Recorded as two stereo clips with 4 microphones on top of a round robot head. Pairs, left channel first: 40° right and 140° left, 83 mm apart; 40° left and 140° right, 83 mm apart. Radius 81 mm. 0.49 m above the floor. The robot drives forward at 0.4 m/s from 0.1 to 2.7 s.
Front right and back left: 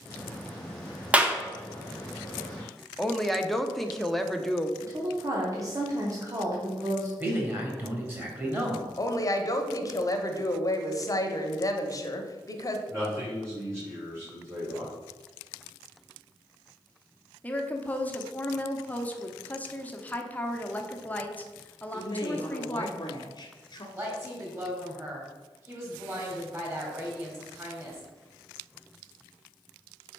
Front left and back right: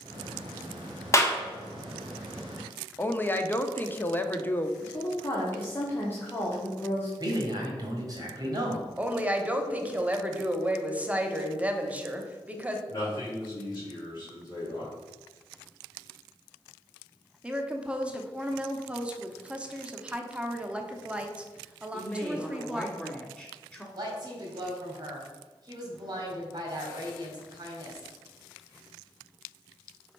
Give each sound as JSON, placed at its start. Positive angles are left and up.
{"t": 1.1, "sound": "a clap", "azimuth_deg": 70, "distance_m": 1.1}
{"t": 3.0, "sound": "a woman speaking", "azimuth_deg": 40, "distance_m": 0.7}
{"t": 4.8, "sound": "a woman speaking", "azimuth_deg": 100, "distance_m": 1.1}
{"t": 7.2, "sound": "a man speaking", "azimuth_deg": -165, "distance_m": 1.8}
{"t": 9.0, "sound": "a woman speaking", "azimuth_deg": -70, "distance_m": 1.0}
{"t": 12.9, "sound": "a man speaking", "azimuth_deg": 85, "distance_m": 2.5}
{"t": 17.4, "sound": "a woman speaking", "azimuth_deg": -80, "distance_m": 0.8}
{"t": 21.9, "sound": "a woman speaking", "azimuth_deg": -45, "distance_m": 1.5}
{"t": 23.9, "sound": "a woman speaking", "azimuth_deg": -170, "distance_m": 2.0}